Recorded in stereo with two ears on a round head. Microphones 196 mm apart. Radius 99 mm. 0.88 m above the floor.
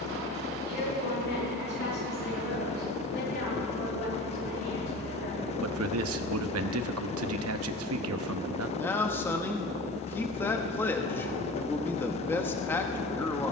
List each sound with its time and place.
0.7 s a woman speaking: 55° left (ahead or behind), 6.5 m; by 5.5 s 45° left (ahead or behind), 12.5 m
5.6 s a man speaking: 70° right (ahead or behind), 0.9 m
8.8 s a man speaking: 10° left (ahead or behind), 1.1 m